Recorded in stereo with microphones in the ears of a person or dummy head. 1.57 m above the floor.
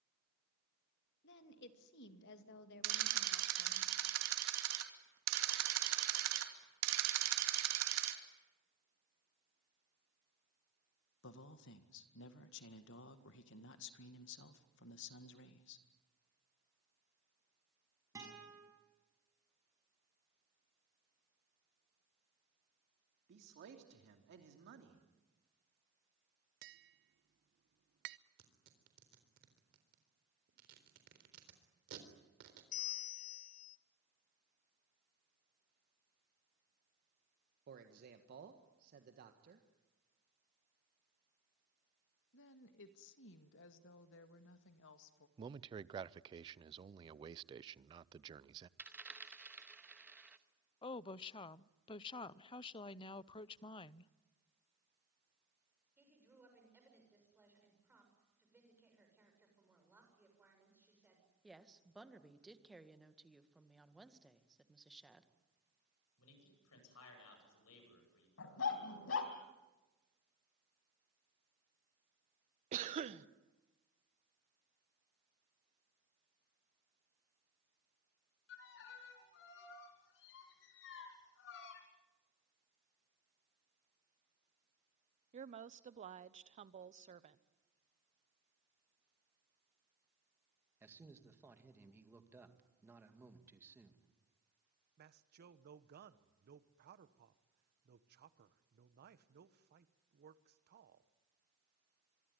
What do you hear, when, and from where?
1.2 s a woman speaking: 60° left (ahead or behind), 2.5 m
2.8 s a camera shutter: 85° right, 2.5 m
11.2 s a man speaking: 65° left (ahead or behind), 1.9 m
18.1 s a guitar: 15° right (ahead or behind), 6.5 m
23.3 s a man speaking: 60° right (ahead or behind), 2.5 m
26.6 s tapping: 55° right (ahead or behind), 0.8 m
28.4 s tearing paper: 55° right (ahead or behind), 4 m
32.7 s a bell: 45° left (ahead or behind), 1.0 m
37.7 s a man speaking: 55° right (ahead or behind), 1.7 m
42.3 s a woman speaking: 70° left (ahead or behind), 2.0 m
45.4 s a man speaking: 25° right (ahead or behind), 0.6 m
48.8 s a dropped coin: 5° right (ahead or behind), 0.9 m
50.8 s a woman speaking: 30° left (ahead or behind), 0.7 m
56.0 s a woman speaking: 10° right (ahead or behind), 7.5 m
61.4 s a woman speaking: 5° right (ahead or behind), 1.8 m
66.2 s a man speaking: 75° left (ahead or behind), 9.5 m
68.4 s a dog barking: 70° left (ahead or behind), 3.5 m
72.7 s a cough: 40° right (ahead or behind), 1.0 m
78.5 s a violin: 65° left (ahead or behind), 3 m
85.3 s a woman speaking: 35° right (ahead or behind), 0.9 m
90.8 s a man speaking: 15° right (ahead or behind), 2 m
95.0 s a man speaking: 55° right (ahead or behind), 1.3 m